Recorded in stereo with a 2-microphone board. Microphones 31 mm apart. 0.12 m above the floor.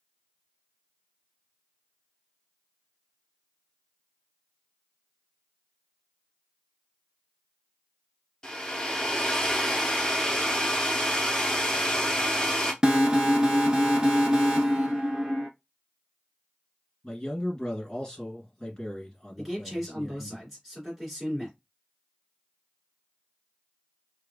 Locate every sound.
8.4 s a hair dryer: 25° left (ahead or behind), 0.8 m
12.8 s an alarm: 20° right (ahead or behind), 1.0 m
17.0 s a man speaking: 30° left (ahead or behind), 1.5 m
19.4 s a man speaking: centre (ahead or behind), 1.9 m